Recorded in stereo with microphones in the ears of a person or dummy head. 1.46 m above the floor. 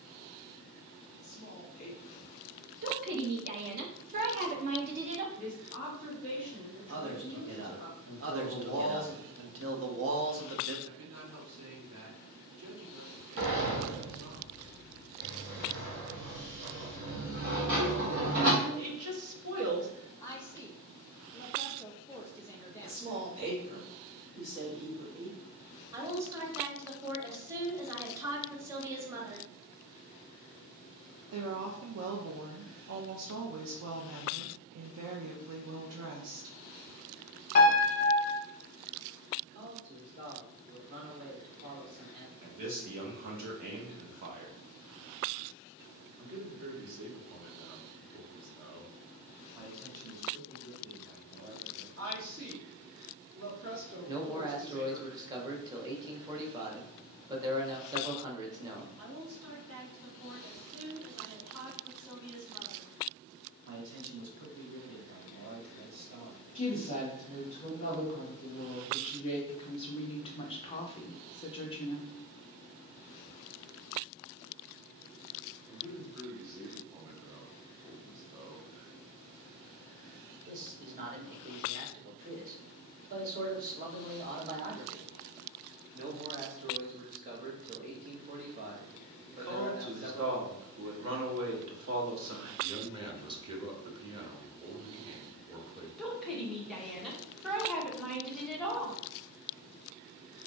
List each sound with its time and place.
1.2 s a woman speaking: 45° left (ahead or behind), 1.1 m; by 2.3 s 40° left (ahead or behind), 1.7 m
2.8 s a woman speaking: 45° right (ahead or behind), 0.6 m
5.3 s a woman speaking: 30° left (ahead or behind), 1.5 m
6.9 s a man speaking: 65° right (ahead or behind), 1.2 m
8.2 s a man speaking: 60° right (ahead or behind), 0.6 m
10.9 s a man speaking: 85° right, 1.5 m
13.4 s a sliding door: 50° right (ahead or behind), 1.1 m
18.6 s a woman speaking: 85° right, 1.0 m
20.2 s a woman speaking: 15° left (ahead or behind), 0.7 m
22.8 s a woman speaking: 30° right (ahead or behind), 1.2 m
25.9 s a woman speaking: 10° right (ahead or behind), 1.0 m
31.3 s a woman speaking: 70° right (ahead or behind), 0.6 m
37.5 s a piano: 40° left (ahead or behind), 0.5 m
39.4 s a man speaking: 45° right (ahead or behind), 1.0 m
42.4 s a man speaking: 45° right (ahead or behind), 1.0 m
46.2 s a man speaking: 55° right (ahead or behind), 1.1 m
49.5 s a man speaking: 10° right (ahead or behind), 1.8 m
52.0 s a woman speaking: 80° right, 1.6 m
54.1 s a man speaking: 15° right (ahead or behind), 0.8 m
59.0 s a woman speaking: 90° right, 2.0 m
63.6 s a man speaking: 60° right (ahead or behind), 1.4 m
66.5 s a woman speaking: 35° left (ahead or behind), 1.2 m
69.5 s a woman speaking: 20° left (ahead or behind), 0.6 m
75.7 s a man speaking: 10° right (ahead or behind), 1.1 m
80.5 s a man speaking: 45° right (ahead or behind), 1.1 m
85.9 s a man speaking: 30° right (ahead or behind), 0.7 m
89.3 s a man speaking: 70° right (ahead or behind), 1.1 m
92.6 s a man speaking: 20° right (ahead or behind), 0.9 m
96.0 s a woman speaking: centre (ahead or behind), 1.1 m